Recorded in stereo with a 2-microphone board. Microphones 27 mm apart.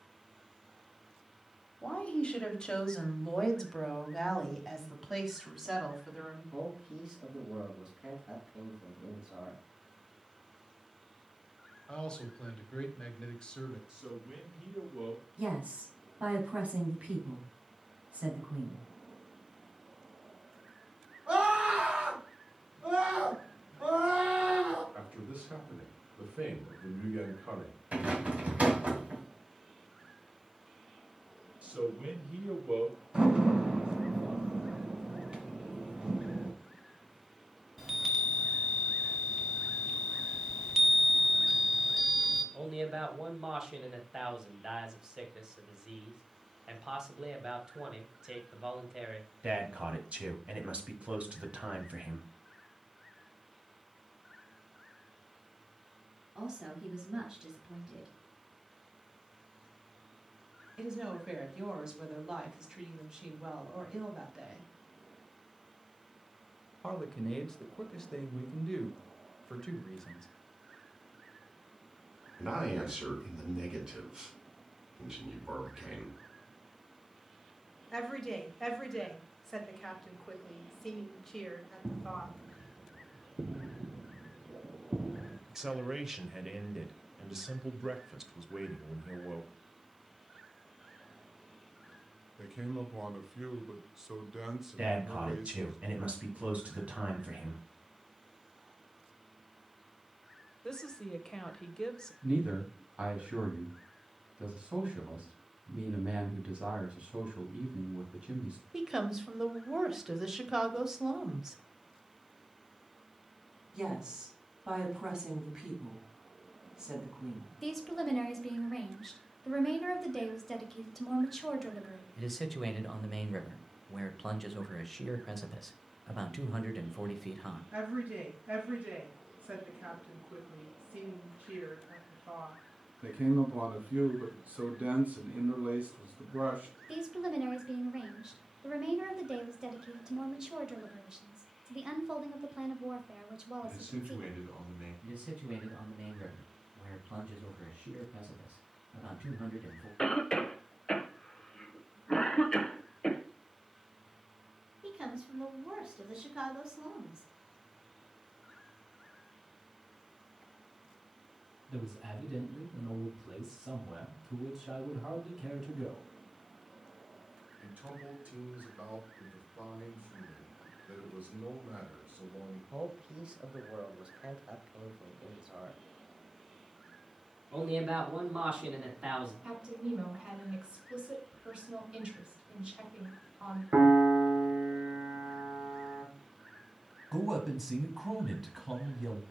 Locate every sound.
1.8 s a woman speaking: 45° left (ahead or behind), 1.4 m; by 6.4 s 20° right (ahead or behind), 2.5 m
6.5 s a man speaking: 30° right (ahead or behind), 2.5 m
11.9 s a man speaking: 30° left (ahead or behind), 1.5 m
13.9 s a man speaking: 30° right (ahead or behind), 2.5 m
15.4 s a woman speaking: 60° right (ahead or behind), 2.5 m
21.3 s a scream: 40° right (ahead or behind), 3.5 m
24.9 s a man speaking: 70° right (ahead or behind), 3.5 m
27.9 s a rattle: 55° right (ahead or behind), 1.7 m
31.6 s a man speaking: 50° right (ahead or behind), 2 m
33.1 s a door slam: 35° right (ahead or behind), 2.0 m
37.8 s a chime: 5° right (ahead or behind), 1.4 m
42.5 s a man speaking: 25° right (ahead or behind), 1.3 m
49.4 s a man speaking: 50° right (ahead or behind), 1.5 m
56.4 s a woman speaking: 35° right (ahead or behind), 3 m
60.8 s a woman speaking: 25° right (ahead or behind), 1.8 m
66.8 s a man speaking: 20° left (ahead or behind), 1.0 m
72.4 s a man speaking: 30° right (ahead or behind), 3 m
77.9 s a woman speaking: 10° left (ahead or behind), 1.5 m
81.8 s footsteps: 35° right (ahead or behind), 1.9 m; by 85.4 s 20° right (ahead or behind), 1.2 m
85.5 s a man speaking: 20° right (ahead or behind), 0.9 m
92.4 s a man speaking: 15° right (ahead or behind), 0.9 m
94.8 s a man speaking: 55° right (ahead or behind), 2.5 m
100.6 s a woman speaking: 25° left (ahead or behind), 0.9 m
102.2 s a man speaking: 45° right (ahead or behind), 2.5 m
108.7 s a woman speaking: 20° right (ahead or behind), 1.0 m
113.7 s a woman speaking: 30° right (ahead or behind), 3 m
117.6 s a woman speaking: 5° left (ahead or behind), 1.6 m
122.2 s a man speaking: 5° left (ahead or behind), 0.9 m
127.7 s a woman speaking: 75° right (ahead or behind), 3 m
133.0 s a man speaking: 65° right (ahead or behind), 2 m
136.9 s a woman speaking: 30° right (ahead or behind), 1.0 m
143.6 s a man speaking: 55° right (ahead or behind), 3 m
145.0 s a man speaking: 65° right (ahead or behind), 2.5 m
150.0 s a cough: 25° left (ahead or behind), 1.0 m
154.8 s a woman speaking: 40° right (ahead or behind), 3 m
161.7 s a man speaking: 15° right (ahead or behind), 3 m
167.6 s a man speaking: 70° right (ahead or behind), 3.5 m
172.7 s a man speaking: 35° right (ahead or behind), 1.2 m
177.5 s a man speaking: 50° right (ahead or behind), 3 m
179.4 s a woman speaking: 45° right (ahead or behind), 3.5 m
183.7 s a piano: 65° right (ahead or behind), 1.8 m
187.1 s a man speaking: 5° right (ahead or behind), 2.0 m